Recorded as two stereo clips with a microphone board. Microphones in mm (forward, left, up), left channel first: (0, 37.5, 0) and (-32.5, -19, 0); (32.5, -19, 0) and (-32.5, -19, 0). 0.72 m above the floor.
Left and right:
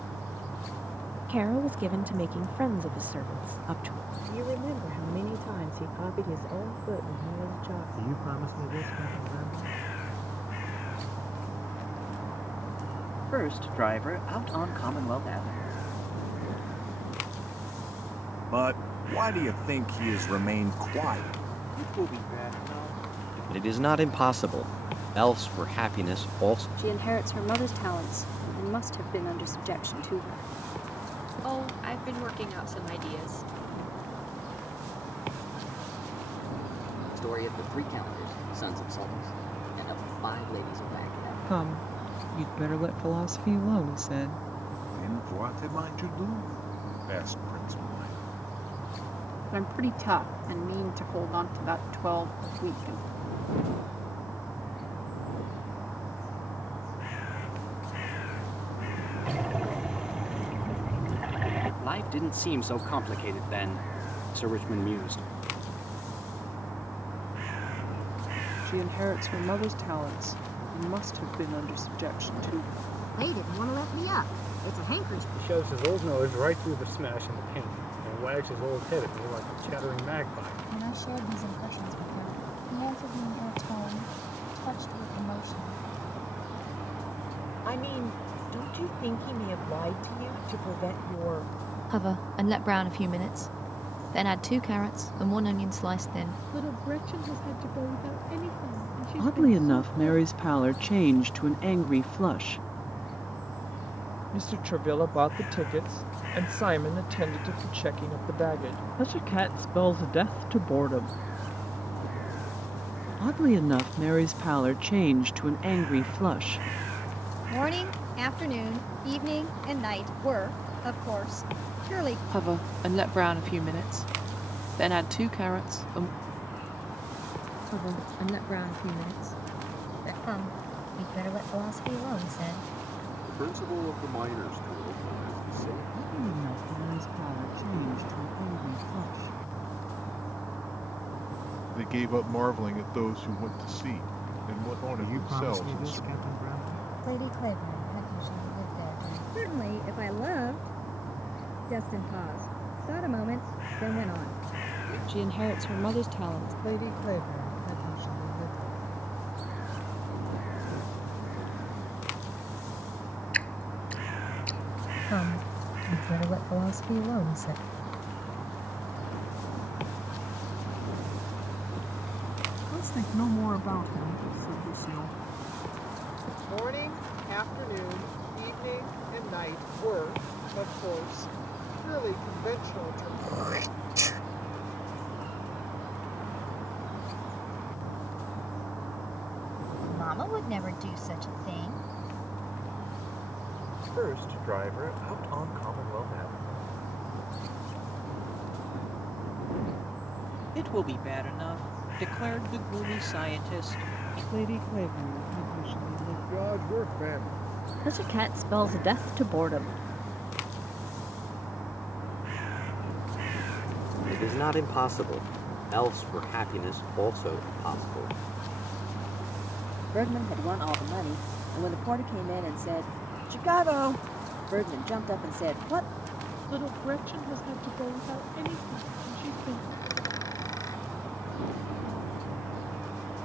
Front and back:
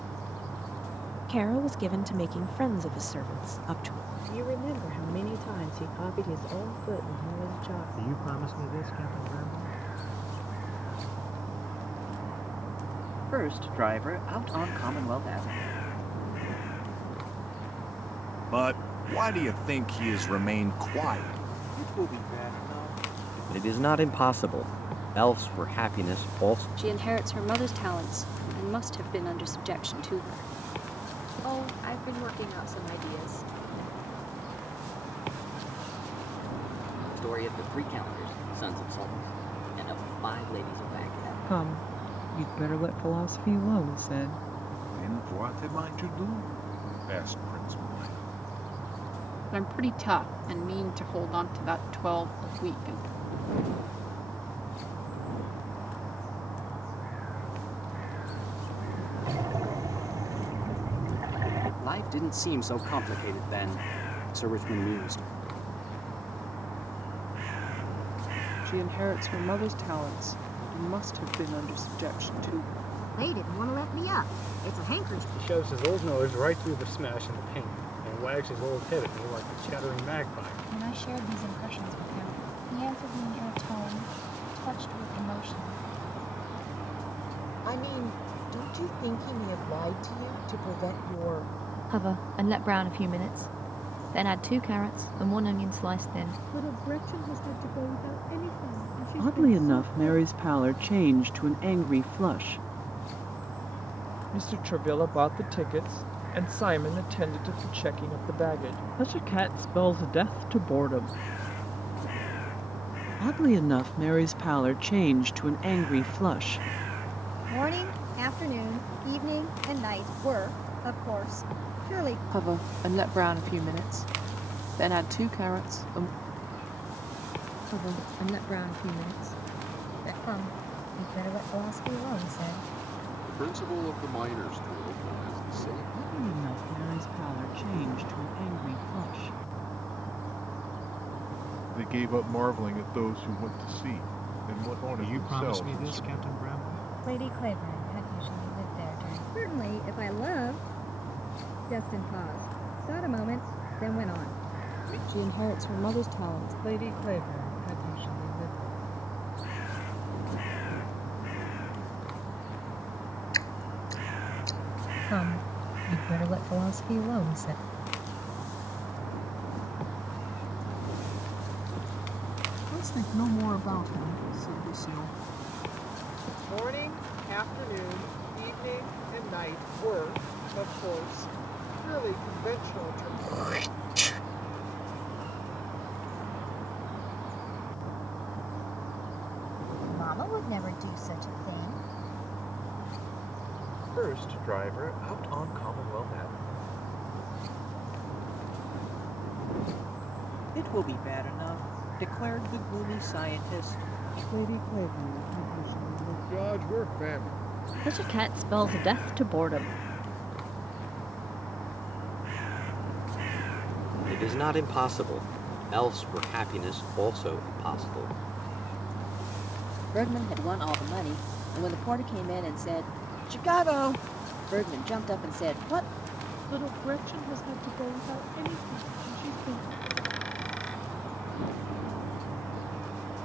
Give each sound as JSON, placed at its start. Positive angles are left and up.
{"t": 1.3, "sound": "a woman speaking", "azimuth_deg": -90}
{"t": 4.3, "sound": "a woman speaking", "azimuth_deg": -70}
{"t": 8.0, "sound": "a man speaking", "azimuth_deg": -70}
{"t": 13.3, "sound": "a man speaking", "azimuth_deg": 120}
{"t": 18.5, "sound": "a man speaking", "azimuth_deg": -95}
{"t": 21.8, "sound": "a man speaking", "azimuth_deg": 25}
{"t": 23.5, "sound": "a man speaking", "azimuth_deg": -35}
{"t": 26.8, "sound": "a woman speaking", "azimuth_deg": 100}
{"t": 31.4, "sound": "a woman speaking", "azimuth_deg": -20}
{"t": 37.2, "sound": "a man speaking", "azimuth_deg": 50}
{"t": 41.5, "sound": "a woman speaking", "azimuth_deg": -50}
{"t": 44.9, "sound": "a man speaking", "azimuth_deg": -140}
{"t": 49.5, "sound": "a woman speaking", "azimuth_deg": -105}
{"t": 59.3, "sound": "breathing", "azimuth_deg": 160}
{"t": 61.8, "sound": "a man speaking", "azimuth_deg": 0}
{"t": 68.7, "sound": "a woman speaking", "azimuth_deg": -150}
{"t": 73.2, "sound": "a woman speaking", "azimuth_deg": 35}
{"t": 75.3, "sound": "a man speaking", "azimuth_deg": -70}
{"t": 80.7, "sound": "a woman speaking", "azimuth_deg": 75}
{"t": 87.7, "sound": "a woman speaking", "azimuth_deg": 5}
{"t": 91.9, "sound": "a woman speaking", "azimuth_deg": 155}
{"t": 96.5, "sound": "a woman speaking", "azimuth_deg": -45}
{"t": 99.2, "sound": "a woman speaking", "azimuth_deg": 135}
{"t": 104.3, "sound": "a woman speaking", "azimuth_deg": -155}
{"t": 109.0, "sound": "a woman speaking", "azimuth_deg": 30}
{"t": 113.2, "sound": "a woman speaking", "azimuth_deg": -70}
{"t": 117.5, "sound": "a woman speaking", "azimuth_deg": 155}
{"t": 122.3, "sound": "a woman speaking", "azimuth_deg": 165}
{"t": 127.7, "sound": "a woman speaking", "azimuth_deg": 30}
{"t": 130.2, "sound": "a woman speaking", "azimuth_deg": -25}
{"t": 133.3, "sound": "a man speaking", "azimuth_deg": -85}
{"t": 135.9, "sound": "a woman speaking", "azimuth_deg": -100}
{"t": 141.7, "sound": "a man speaking", "azimuth_deg": 170}
{"t": 145.0, "sound": "a man speaking", "azimuth_deg": -85}
{"t": 147.1, "sound": "a woman speaking", "azimuth_deg": 65}
{"t": 149.3, "sound": "a woman speaking", "azimuth_deg": -65}
{"t": 155.1, "sound": "a woman speaking", "azimuth_deg": -25}
{"t": 156.6, "sound": "a woman speaking", "azimuth_deg": 65}
{"t": 163.3, "sound": "dripping", "azimuth_deg": -5}
{"t": 165.1, "sound": "a woman speaking", "azimuth_deg": 85}
{"t": 172.7, "sound": "a woman speaking", "azimuth_deg": 5}
{"t": 176.5, "sound": "a woman speaking", "azimuth_deg": 35}
{"t": 183.2, "sound": "throat clearing", "azimuth_deg": -90}
{"t": 189.9, "sound": "a woman speaking", "azimuth_deg": -25}
{"t": 194.0, "sound": "a man speaking", "azimuth_deg": -70}
{"t": 200.6, "sound": "a man speaking", "azimuth_deg": -35}
{"t": 204.3, "sound": "a woman speaking", "azimuth_deg": -25}
{"t": 206.3, "sound": "a man speaking", "azimuth_deg": -80}
{"t": 207.8, "sound": "a woman speaking", "azimuth_deg": -125}
{"t": 214.1, "sound": "a man speaking", "azimuth_deg": 100}
{"t": 219.9, "sound": "a woman speaking", "azimuth_deg": -80}
{"t": 226.5, "sound": "a woman speaking", "azimuth_deg": -160}
{"t": 229.7, "sound": "a dropped coin", "azimuth_deg": 75}